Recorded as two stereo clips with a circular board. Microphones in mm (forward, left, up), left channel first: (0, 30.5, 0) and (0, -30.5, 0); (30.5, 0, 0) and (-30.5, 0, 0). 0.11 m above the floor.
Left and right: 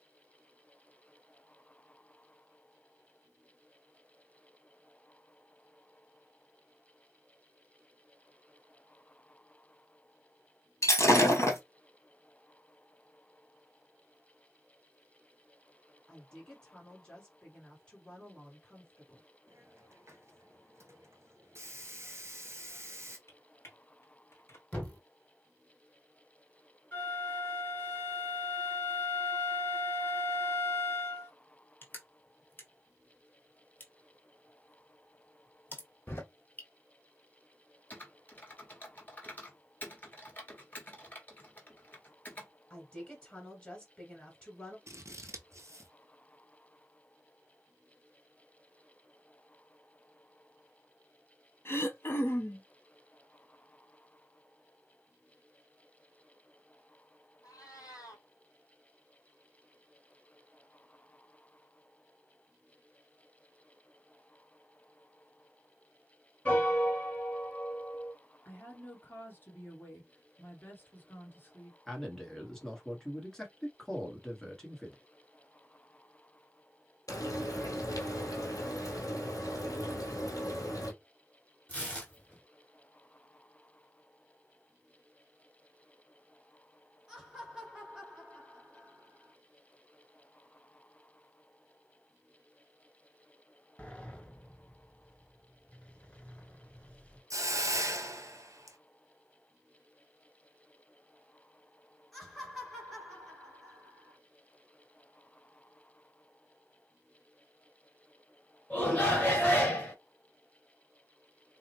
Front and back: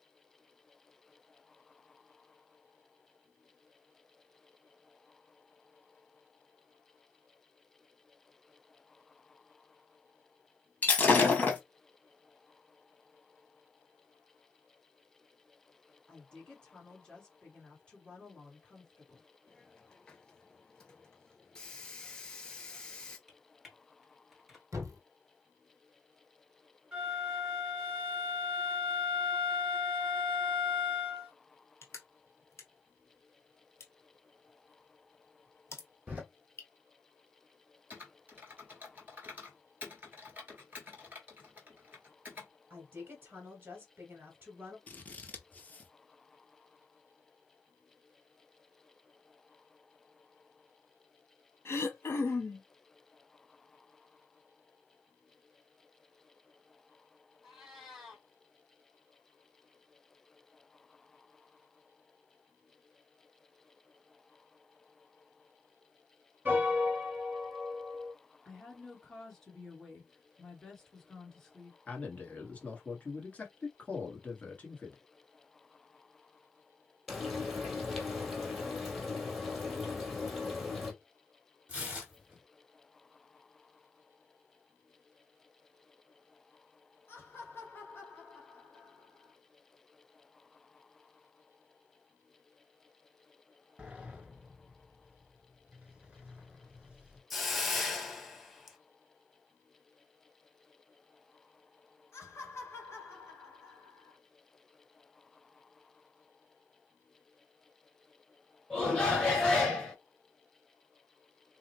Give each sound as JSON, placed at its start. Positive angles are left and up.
{"t": 10.8, "sound": "breaking glass", "azimuth_deg": 65, "distance_m": 1.3}
{"t": 16.1, "sound": "a woman speaking", "azimuth_deg": 45, "distance_m": 1.4}
{"t": 19.5, "sound": "a hiss", "azimuth_deg": -70, "distance_m": 0.8}
{"t": 23.3, "sound": "typing on a keyboard", "azimuth_deg": 95, "distance_m": 1.2}
{"t": 24.7, "sound": "a thud", "azimuth_deg": 155, "distance_m": 1.3}
{"t": 26.9, "sound": "a flute", "azimuth_deg": 120, "distance_m": 1.8}
{"t": 31.8, "sound": "crushing", "azimuth_deg": 40, "distance_m": 1.0}
{"t": 36.1, "sound": "a door slam", "azimuth_deg": 125, "distance_m": 1.5}
{"t": 37.9, "sound": "typing on a keyboard", "azimuth_deg": 135, "distance_m": 1.3}
{"t": 42.7, "sound": "a woman speaking", "azimuth_deg": 150, "distance_m": 1.7}
{"t": 44.9, "sound": "scissors", "azimuth_deg": -60, "distance_m": 0.7}
{"t": 51.6, "sound": "throat clearing", "azimuth_deg": 45, "distance_m": 0.6}
{"t": 57.4, "sound": "a cat meowing", "azimuth_deg": 100, "distance_m": 1.7}
{"t": 66.5, "sound": "a piano", "azimuth_deg": 135, "distance_m": 2.0}
{"t": 68.5, "sound": "a woman speaking", "azimuth_deg": 80, "distance_m": 1.4}
{"t": 71.9, "sound": "a man speaking", "azimuth_deg": 20, "distance_m": 1.2}
{"t": 77.1, "sound": "frying", "azimuth_deg": 95, "distance_m": 1.5}
{"t": 81.7, "sound": "tearing paper", "azimuth_deg": 135, "distance_m": 1.5}
{"t": 87.1, "sound": "laughter", "azimuth_deg": -15, "distance_m": 1.5}
{"t": 93.8, "sound": "a sliding door", "azimuth_deg": 135, "distance_m": 0.9}
{"t": 97.3, "sound": "a hiss", "azimuth_deg": -90, "distance_m": 0.7}
{"t": 102.1, "sound": "laughter", "azimuth_deg": 5, "distance_m": 1.9}
{"t": 108.7, "sound": "a shout", "azimuth_deg": 65, "distance_m": 1.9}